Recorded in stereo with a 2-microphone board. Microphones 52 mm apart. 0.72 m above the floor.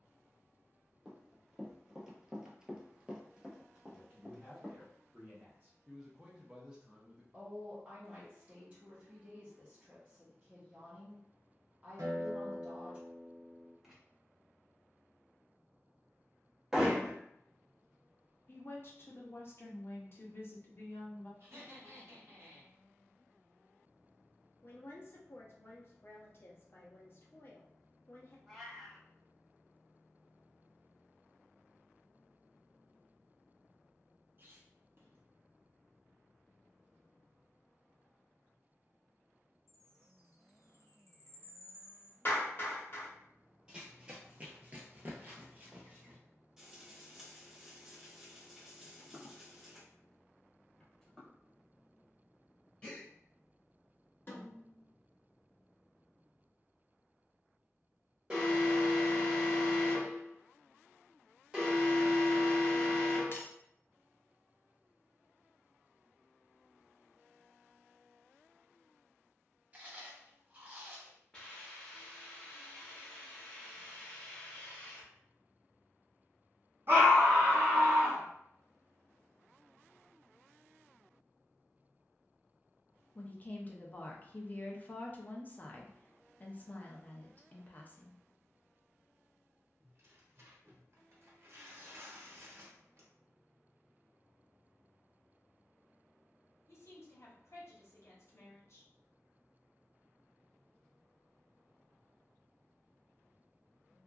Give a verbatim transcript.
What do we have there for Annette? He was acquainted by this time with the... Oh, I might stay two or three days this trip, said the kid, yawning. I haven't been on the Dodge. He went to the western wing to visit the young... When one supports one's relatives by one's toil, one has... When he came to the bark, he veered far to one side and smiled at it in passing. He seems to have a prejudice against marriage.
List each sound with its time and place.
1.1 s running footsteps: 5° right (ahead or behind), 1.1 m; by 4.9 s 15° right (ahead or behind), 1.2 m
3.9 s a man speaking: 25° right (ahead or behind), 1.2 m
5.9 s a man speaking: 10° right (ahead or behind), 0.6 m
7.3 s a woman speaking: 20° right (ahead or behind), 1.5 m
12.0 s a guitar: 80° right, 1.2 m
13.8 s writing: 5° right (ahead or behind), 1.1 m
16.7 s hammering: 10° right (ahead or behind), 0.8 m
18.5 s a woman speaking: 50° left (ahead or behind), 0.8 m
21.4 s laughter: 55° right (ahead or behind), 1.5 m
24.6 s a woman speaking: 45° left (ahead or behind), 0.8 m
28.5 s a cat meowing: centre (ahead or behind), 1.2 m
34.4 s a squeak: 40° right (ahead or behind), 0.7 m
39.7 s a chime: 75° left (ahead or behind), 0.7 m
42.2 s a clap: 40° left (ahead or behind), 0.9 m
43.7 s running footsteps: 15° right (ahead or behind), 1.0 m; by 46.2 s 25° right (ahead or behind), 1.2 m
46.6 s frying: 10° right (ahead or behind), 1.3 m
48.8 s footsteps: 15° left (ahead or behind), 0.7 m; by 51.4 s 5° left (ahead or behind), 1.2 m
52.8 s a gasp: 20° left (ahead or behind), 1.1 m
54.3 s a snare drum: 40° left (ahead or behind), 1.4 m
58.3 s an alarm: 15° right (ahead or behind), 1.6 m
63.3 s breaking glass: 45° left (ahead or behind), 0.6 m
69.7 s chewing: 30° right (ahead or behind), 0.9 m
71.3 s a hiss: 15° left (ahead or behind), 1.0 m
76.9 s a scream: 40° right (ahead or behind), 1.4 m
83.2 s a woman speaking: 35° left (ahead or behind), 0.5 m
89.8 s tearing paper: 55° right (ahead or behind), 0.9 m
96.7 s a woman speaking: 55° left (ahead or behind), 1.0 m